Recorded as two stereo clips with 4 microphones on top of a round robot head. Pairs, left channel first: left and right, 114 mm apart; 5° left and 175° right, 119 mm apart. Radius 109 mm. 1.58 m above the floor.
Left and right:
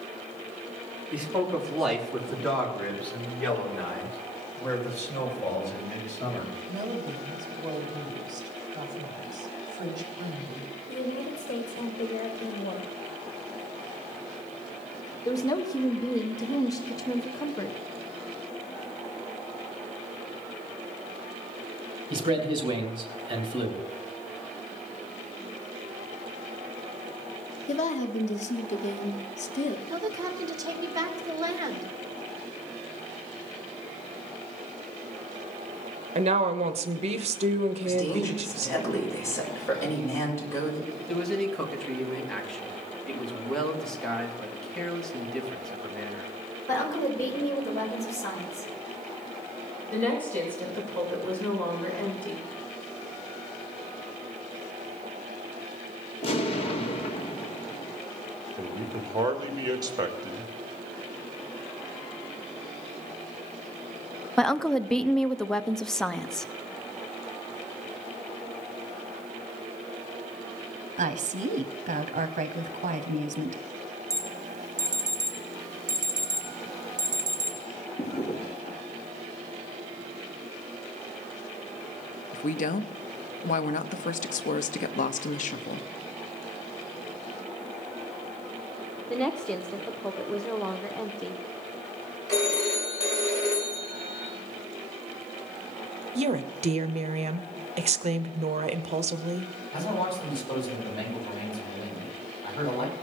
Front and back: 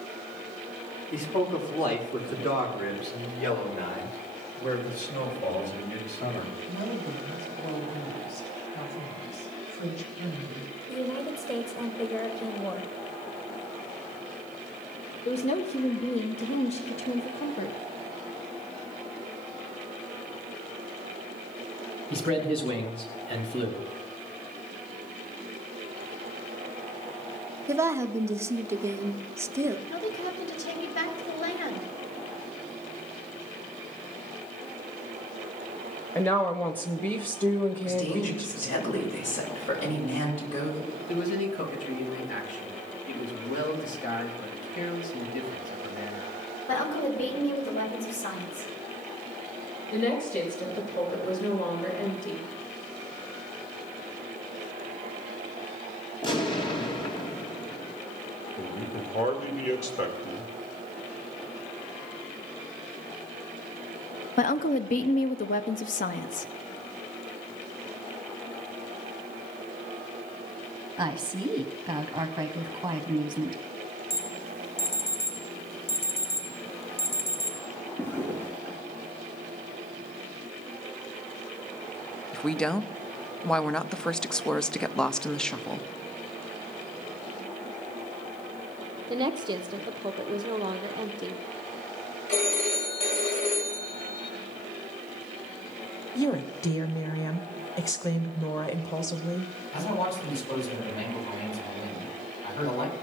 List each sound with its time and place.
1.1 s a man speaking: 15° right, 3.5 m; by 6.5 s 25° left, 10.5 m
6.7 s a woman speaking: 40° right, 4 m
10.9 s a woman speaking: 75° left, 1.7 m
15.2 s a woman speaking: 35° left, 0.8 m
22.1 s a man speaking: 45° right, 3 m
27.7 s a woman speaking: 115° left, 0.9 m
29.9 s a woman speaking: 30° right, 2 m
36.1 s a woman speaking: 75° right, 0.7 m
37.8 s a woman speaking: 25° left, 7.5 m
41.0 s a man speaking: 5° left, 3 m
46.7 s a woman speaking: 25° left, 6 m
49.9 s a woman speaking: 15° left, 7.5 m
56.2 s an explosion: 55° left, 1.9 m
58.6 s a man speaking: 35° right, 1.9 m
64.4 s a woman speaking: 5° left, 0.5 m
71.0 s a woman speaking: 95° right, 0.7 m
74.1 s an alarm: 35° right, 3 m
78.0 s a drawer: 75° left, 1.3 m
82.3 s a woman speaking: 90° left, 0.6 m
89.1 s a woman speaking: 170° left, 0.5 m
92.3 s a phone ringing: 30° left, 6 m
96.2 s a woman speaking: 65° right, 0.8 m
99.7 s a man speaking: 45° left, 7.5 m